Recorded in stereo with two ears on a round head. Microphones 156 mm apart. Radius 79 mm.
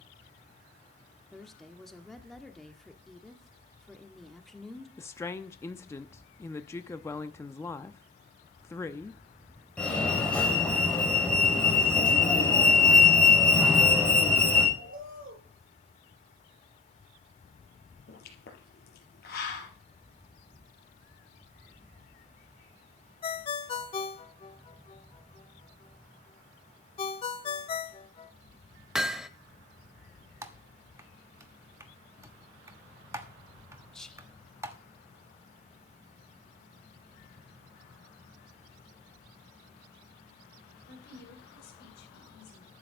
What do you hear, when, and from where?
1.3 s a woman speaking: centre (ahead or behind), 1.3 m
5.0 s a woman speaking: 15° left (ahead or behind), 0.7 m
9.8 s a fire alarm: 5° left (ahead or behind), 5.5 m
14.8 s a bird: 55° right (ahead or behind), 3.5 m
18.1 s a pop: 65° left (ahead or behind), 4.5 m
23.2 s a ringtone: 30° left (ahead or behind), 1.0 m
28.9 s hammering: 5° right (ahead or behind), 0.7 m
30.4 s typing on a keyboard: 15° right (ahead or behind), 1.2 m
33.9 s whispering: 5° left (ahead or behind), 0.8 m
40.9 s a woman speaking: 65° left (ahead or behind), 7 m